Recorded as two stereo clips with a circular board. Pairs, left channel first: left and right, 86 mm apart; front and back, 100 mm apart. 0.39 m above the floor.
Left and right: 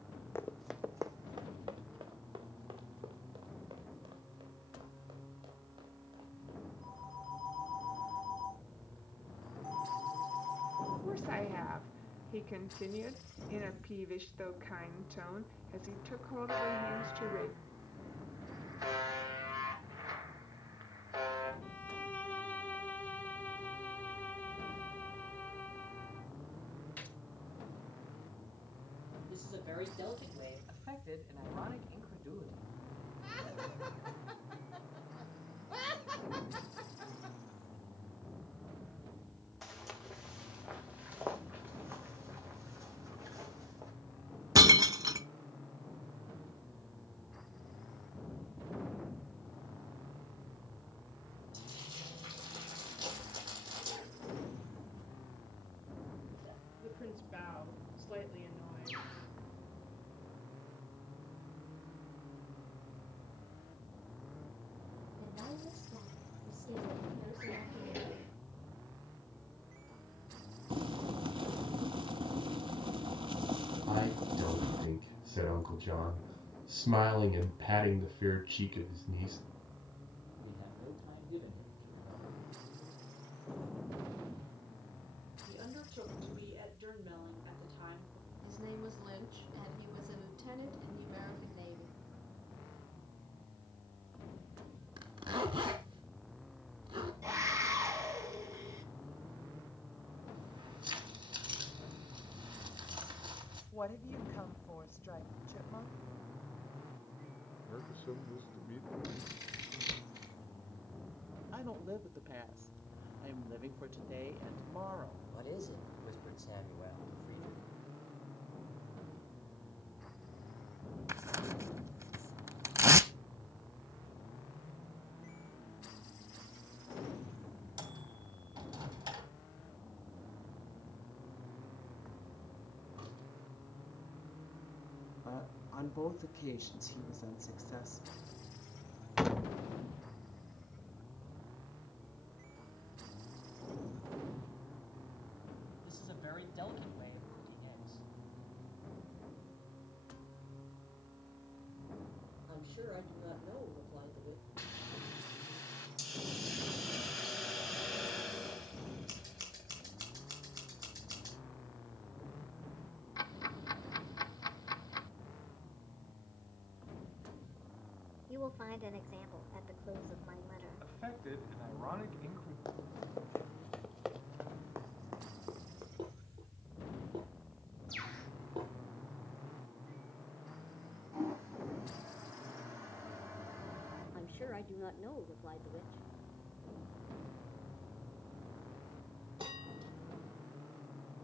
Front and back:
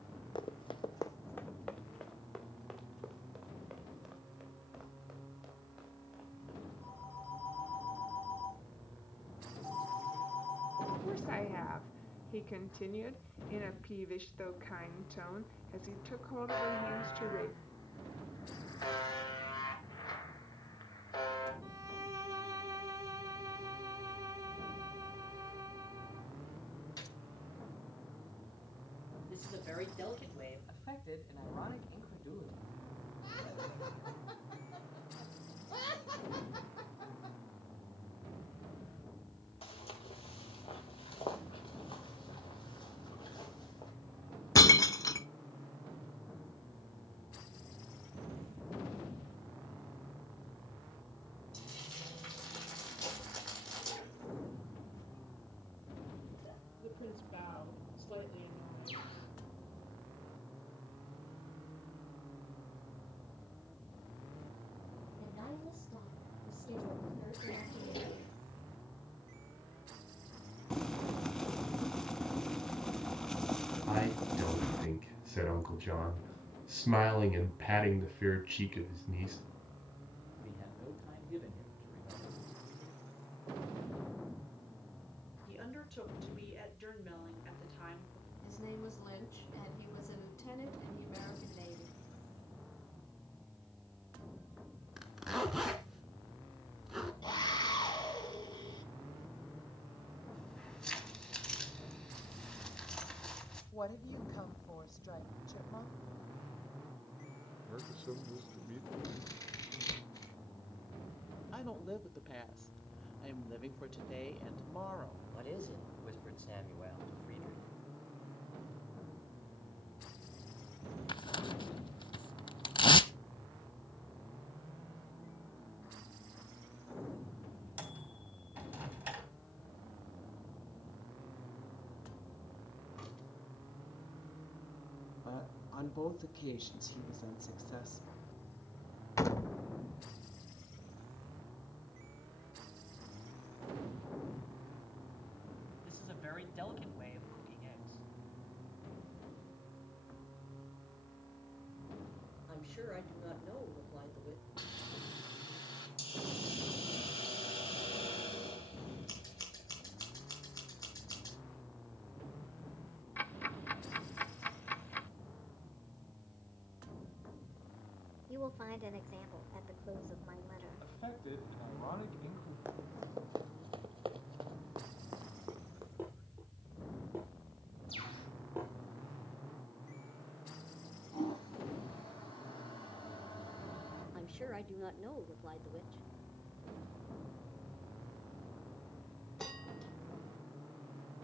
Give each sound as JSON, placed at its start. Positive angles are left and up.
{"t": 0.3, "sound": "running footsteps", "azimuth_deg": 30, "distance_m": 0.9}
{"t": 6.8, "sound": "a phone ringing", "azimuth_deg": -110, "distance_m": 6.0}
{"t": 11.0, "sound": "a woman speaking", "azimuth_deg": -50, "distance_m": 1.4}
{"t": 16.5, "sound": "a buzzer", "azimuth_deg": -45, "distance_m": 2.5}
{"t": 21.6, "sound": "a violin", "azimuth_deg": 150, "distance_m": 0.7}
{"t": 27.0, "sound": "a gunshot", "azimuth_deg": 25, "distance_m": 1.4}
{"t": 29.3, "sound": "a man speaking", "azimuth_deg": -70, "distance_m": 7.5}
{"t": 30.7, "sound": "a man speaking", "azimuth_deg": -45, "distance_m": 3.5}
{"t": 33.2, "sound": "laughter", "azimuth_deg": -10, "distance_m": 2.0}
{"t": 39.6, "sound": "footsteps", "azimuth_deg": 0, "distance_m": 4.0}
{"t": 44.5, "sound": "breaking glass", "azimuth_deg": -50, "distance_m": 0.5}
{"t": 51.5, "sound": "frying", "azimuth_deg": -80, "distance_m": 9.0}
{"t": 52.9, "sound": "laughter", "azimuth_deg": -60, "distance_m": 7.0}
{"t": 56.8, "sound": "a woman speaking", "azimuth_deg": -15, "distance_m": 7.0}
{"t": 58.9, "sound": "a bird", "azimuth_deg": 10, "distance_m": 3.0}
{"t": 65.2, "sound": "a woman speaking", "azimuth_deg": -60, "distance_m": 6.5}
{"t": 67.4, "sound": "a drawer", "azimuth_deg": -25, "distance_m": 5.5}
{"t": 70.7, "sound": "boiling", "azimuth_deg": -85, "distance_m": 0.8}
{"t": 73.9, "sound": "a man speaking", "azimuth_deg": -100, "distance_m": 8.0}
{"t": 80.4, "sound": "a man speaking", "azimuth_deg": -110, "distance_m": 9.0}
{"t": 85.5, "sound": "a woman speaking", "azimuth_deg": -90, "distance_m": 8.0}
{"t": 88.4, "sound": "a woman speaking", "azimuth_deg": -55, "distance_m": 4.0}
{"t": 95.0, "sound": "a zipper", "azimuth_deg": -90, "distance_m": 2.5}
{"t": 97.2, "sound": "a scream", "azimuth_deg": -40, "distance_m": 2.5}
{"t": 100.3, "sound": "keys jangling", "azimuth_deg": -80, "distance_m": 2.0}
{"t": 103.7, "sound": "a woman speaking", "azimuth_deg": 35, "distance_m": 1.6}
{"t": 107.7, "sound": "a man speaking", "azimuth_deg": 125, "distance_m": 0.9}
{"t": 109.0, "sound": "scissors", "azimuth_deg": -50, "distance_m": 3.5}
{"t": 111.5, "sound": "a woman speaking", "azimuth_deg": -80, "distance_m": 1.0}
{"t": 115.3, "sound": "a man speaking", "azimuth_deg": 70, "distance_m": 2.0}
{"t": 121.1, "sound": "tearing paper", "azimuth_deg": -35, "distance_m": 0.5}
{"t": 127.8, "sound": "a microwave", "azimuth_deg": -110, "distance_m": 2.5}
{"t": 133.0, "sound": "a crack", "azimuth_deg": -85, "distance_m": 4.0}
{"t": 135.2, "sound": "a woman speaking", "azimuth_deg": 35, "distance_m": 2.5}
{"t": 139.2, "sound": "a door slam", "azimuth_deg": -10, "distance_m": 0.5}
{"t": 145.8, "sound": "a man speaking", "azimuth_deg": 75, "distance_m": 2.5}
{"t": 152.5, "sound": "a woman speaking", "azimuth_deg": -90, "distance_m": 6.5}
{"t": 154.6, "sound": "a hiss", "azimuth_deg": 30, "distance_m": 3.5}
{"t": 156.0, "sound": "a hiss", "azimuth_deg": 0, "distance_m": 3.5}
{"t": 159.1, "sound": "scissors", "azimuth_deg": -50, "distance_m": 6.0}
{"t": 163.2, "sound": "ticking", "azimuth_deg": 70, "distance_m": 0.5}
{"t": 168.3, "sound": "a woman speaking", "azimuth_deg": -135, "distance_m": 1.1}
{"t": 170.8, "sound": "a man speaking", "azimuth_deg": -20, "distance_m": 3.0}
{"t": 172.7, "sound": "running footsteps", "azimuth_deg": 115, "distance_m": 0.9}
{"t": 176.0, "sound": "dishes clattering", "azimuth_deg": -110, "distance_m": 6.5}
{"t": 177.9, "sound": "a bird", "azimuth_deg": 10, "distance_m": 3.5}
{"t": 181.1, "sound": "a toilet flushing", "azimuth_deg": -35, "distance_m": 5.5}
{"t": 184.1, "sound": "a woman speaking", "azimuth_deg": 110, "distance_m": 0.8}
{"t": 189.4, "sound": "a bell", "azimuth_deg": -85, "distance_m": 4.0}